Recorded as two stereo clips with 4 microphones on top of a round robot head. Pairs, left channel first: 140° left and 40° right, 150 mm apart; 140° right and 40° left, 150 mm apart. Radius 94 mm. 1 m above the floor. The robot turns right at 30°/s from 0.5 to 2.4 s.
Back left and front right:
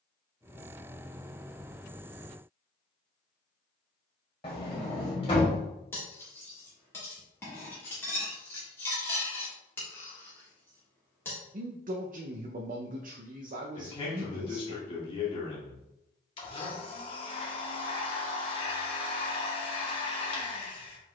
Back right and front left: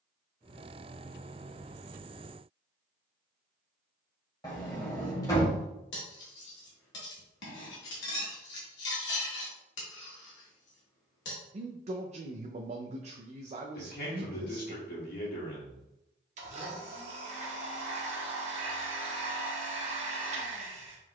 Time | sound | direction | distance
4.4 | a sliding door | 170° left | 0.8 m
5.9 | cutlery clinking | 140° right | 1.3 m
11.5 | a man speaking | 5° right | 0.5 m
13.8 | a man speaking | 160° right | 1.7 m
16.4 | a blender | 85° left | 0.9 m